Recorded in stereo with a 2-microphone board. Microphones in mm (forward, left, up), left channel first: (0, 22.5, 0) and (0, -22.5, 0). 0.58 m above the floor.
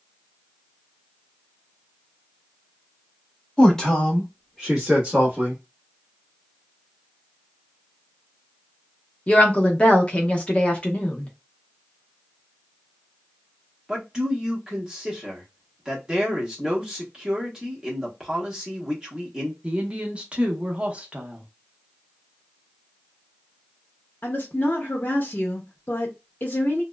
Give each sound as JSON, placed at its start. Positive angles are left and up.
{"t": 3.6, "sound": "a man speaking", "side_deg": 20, "distance_m": 1.3}
{"t": 9.3, "sound": "a woman speaking", "side_deg": 25, "distance_m": 0.7}
{"t": 13.9, "sound": "a man speaking", "side_deg": -15, "distance_m": 0.8}
{"t": 19.6, "sound": "a woman speaking", "side_deg": -25, "distance_m": 0.7}
{"t": 24.2, "sound": "a woman speaking", "side_deg": 40, "distance_m": 0.8}